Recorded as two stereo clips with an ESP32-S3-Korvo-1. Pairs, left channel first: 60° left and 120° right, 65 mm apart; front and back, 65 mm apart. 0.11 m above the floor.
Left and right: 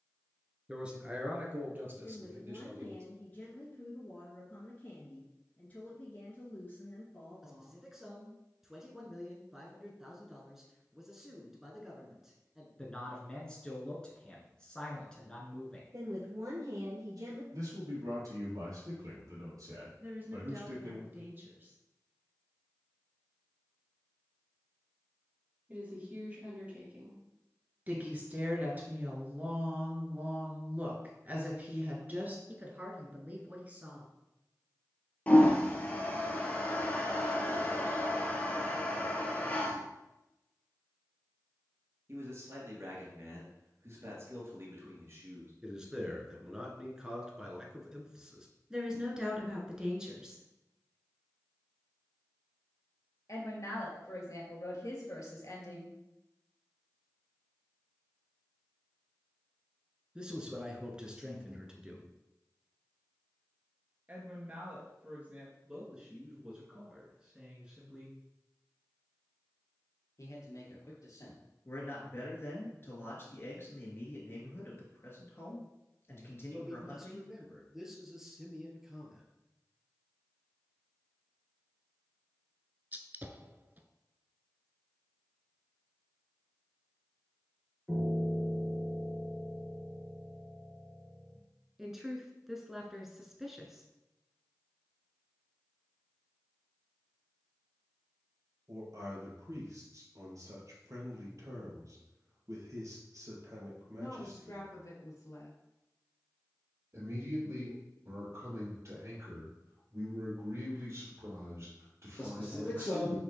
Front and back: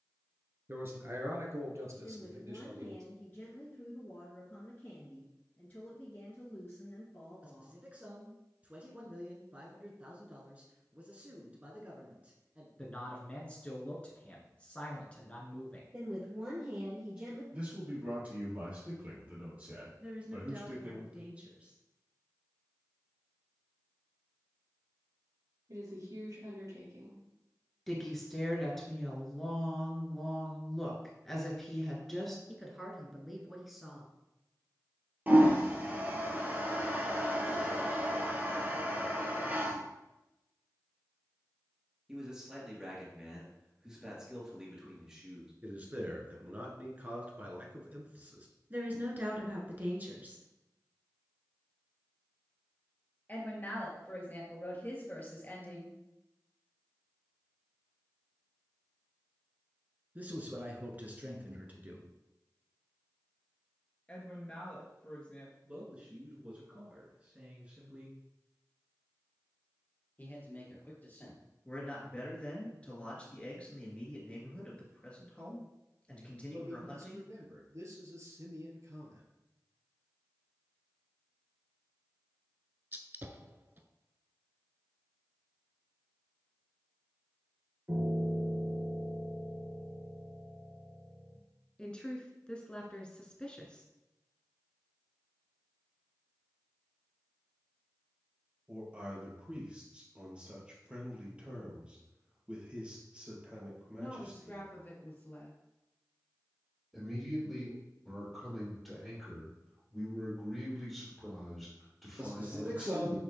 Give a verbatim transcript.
There was ironical justice in the In one conditional guilt. hand, he gently threw the water upon the candy until it began to loosen and fall A off. specific sum, twenty-one million five hundred thousand dollars, was assumed by the government. And the knot of men still looked at him, silent and unmoving. Then, with one hand, he gently. This will be brought to you by Stickling, the note said. There is no But who's doubt about Stickling? the dangers. It is a huge undertaking. Dinky stared at me a long, long look, as if he had just. He could hardly believe what he saw. He was a slightly ragged man who spat skillfully between his shoes. It is there that monotony caused by lack of emphasis. There is no doubt about the dangers. Edwin Malick, for example, wrote his verses ending, This was what I hoped to strengthen her to do. Edwin Malick, for example. Above the shoes was a card saying simply, He had to make a quick descent. Were it not better, then, to lodge the eggs in the immediate neighborhood of the present home, and to continue but her we hunting? Must remember, this is a simian comment. In truth, this laughter is suspicious. Or are the priests on such friendly terms with his satanic majesty? Not a scrap of it was left. Immediately on our coming to anchor, we were agreeably surprised to find a specific sum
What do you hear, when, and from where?
0.7 s a man speaking: 175° left, 1.5 m; by 3.0 s 155° right, 2.5 m
2.0 s a woman speaking: 25° left, 1.8 m
7.4 s a man speaking: 165° left, 1.3 m
12.8 s a man speaking: 10° left, 1.3 m
15.9 s a woman speaking: 115° right, 2 m
17.5 s a man speaking: 120° right, 3 m
20.0 s a woman speaking: 130° right, 1.7 m
25.7 s a woman speaking: 175° left, 3 m
27.9 s a woman speaking: 85° right, 1.7 m
32.5 s a woman speaking: 95° right, 1.3 m
35.3 s a toilet flushing: 120° left, 1.2 m
42.1 s a man speaking: 105° right, 2.5 m
45.6 s a man speaking: 175° left, 1.4 m
48.7 s a woman speaking: 175° left, 1.4 m
53.3 s a woman speaking: 55° left, 2.5 m
60.1 s a man speaking: straight behind, 1.2 m
64.1 s a woman speaking: 65° right, 2 m
65.7 s a man speaking: 170° right, 1.7 m
70.2 s a man speaking: 60° left, 2 m
71.7 s a man speaking: 60° left, 2 m
76.5 s a man speaking: 155° left, 1.8 m
82.9 s a gunshot: 155° right, 0.6 m
87.9 s a piano: 170° left, 1.7 m
91.8 s a woman speaking: 45° right, 1.1 m
98.7 s a man speaking: 110° right, 2 m
104.0 s a woman speaking: 55° left, 2.5 m
106.9 s a man speaking: 95° right, 2.5 m
112.2 s a man speaking: 120° left, 3 m